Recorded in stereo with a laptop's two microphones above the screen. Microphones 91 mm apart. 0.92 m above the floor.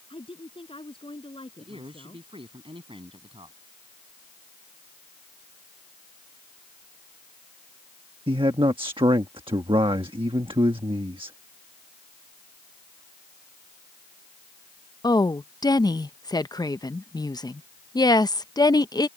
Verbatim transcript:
I didn't think I was going to like it. The ears myself. should be free from any fringe at the top. He had not strength to rise even to his knees. "Oh, Denny," said Craven, musing. "Yes, Denny, it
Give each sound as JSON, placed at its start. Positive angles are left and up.
{"t": 0.1, "sound": "a woman speaking", "side_deg": 80}
{"t": 1.6, "sound": "a man speaking", "side_deg": -85}
{"t": 8.3, "sound": "a man speaking", "side_deg": -70}
{"t": 15.0, "sound": "a woman speaking", "side_deg": 45}